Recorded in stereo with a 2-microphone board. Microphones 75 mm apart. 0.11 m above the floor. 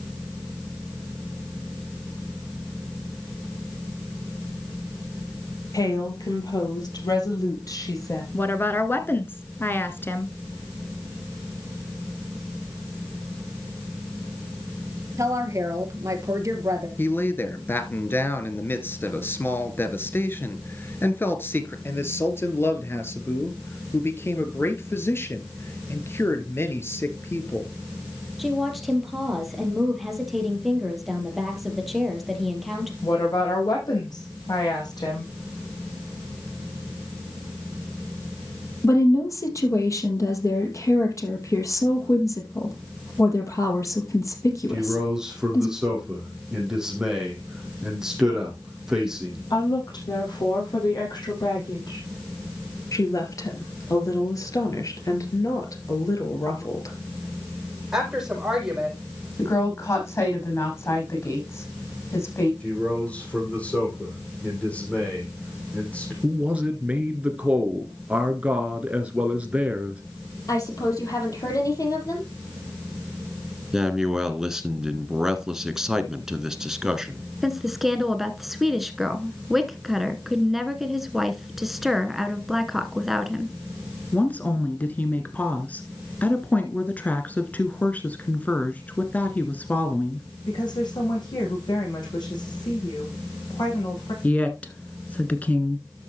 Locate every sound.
5.7 s a woman speaking: 50° left (ahead or behind), 2.5 m
8.3 s a woman speaking: 30° left (ahead or behind), 1.2 m
15.2 s a woman speaking: 45° right (ahead or behind), 2 m
17.0 s a man speaking: 30° left (ahead or behind), 1.4 m
21.9 s a man speaking: 30° left (ahead or behind), 1.6 m
28.4 s a woman speaking: centre (ahead or behind), 3 m
33.0 s a woman speaking: 60° left (ahead or behind), 6 m
38.8 s a woman speaking: 45° left (ahead or behind), 2.5 m
44.7 s a man speaking: 10° right (ahead or behind), 4 m
49.5 s a woman speaking: 75° left (ahead or behind), 4 m
52.9 s a woman speaking: 50° left (ahead or behind), 2.5 m
57.9 s a woman speaking: 10° right (ahead or behind), 6 m
59.4 s a woman speaking: 40° left (ahead or behind), 5.5 m
62.6 s a man speaking: 15° left (ahead or behind), 4.5 m
66.2 s a man speaking: 20° right (ahead or behind), 1.2 m
70.5 s a woman speaking: 50° left (ahead or behind), 4.5 m
73.7 s a man speaking: 10° right (ahead or behind), 1.1 m
77.4 s a woman speaking: centre (ahead or behind), 1.1 m
84.1 s a woman speaking: 20° left (ahead or behind), 1.1 m
90.5 s a woman speaking: 75° left (ahead or behind), 7.5 m
94.2 s a woman speaking: 20° left (ahead or behind), 1.2 m